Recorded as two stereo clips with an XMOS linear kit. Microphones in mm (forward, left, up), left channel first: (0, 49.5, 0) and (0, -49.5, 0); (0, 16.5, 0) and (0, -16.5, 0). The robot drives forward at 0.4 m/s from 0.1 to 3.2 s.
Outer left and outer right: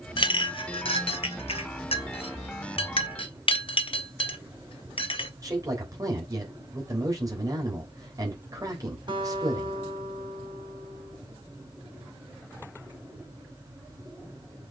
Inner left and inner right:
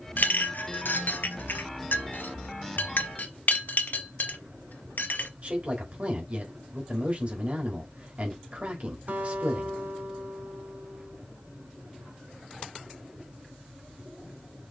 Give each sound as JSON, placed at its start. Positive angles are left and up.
{"t": 0.2, "sound": "a clink", "side_deg": 55, "distance_m": 1.4}
{"t": 5.4, "sound": "a man speaking", "side_deg": -35, "distance_m": 3.0}
{"t": 9.1, "sound": "a guitar", "side_deg": -50, "distance_m": 3.0}